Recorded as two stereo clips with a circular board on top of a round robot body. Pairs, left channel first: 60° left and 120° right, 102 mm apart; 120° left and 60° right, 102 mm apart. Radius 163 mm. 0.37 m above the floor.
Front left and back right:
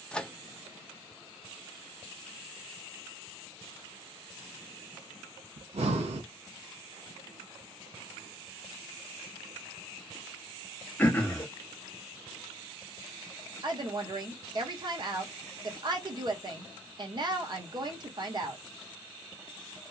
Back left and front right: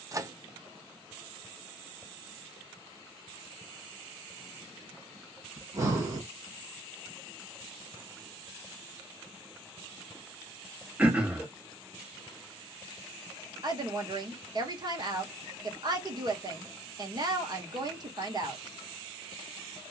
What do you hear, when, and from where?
0.1 s a microwave: 15° right, 0.7 m
5.6 s breathing: 120° right, 1.0 m
11.0 s throat clearing: straight ahead, 1.4 m
13.6 s a woman speaking: 90° right, 1.5 m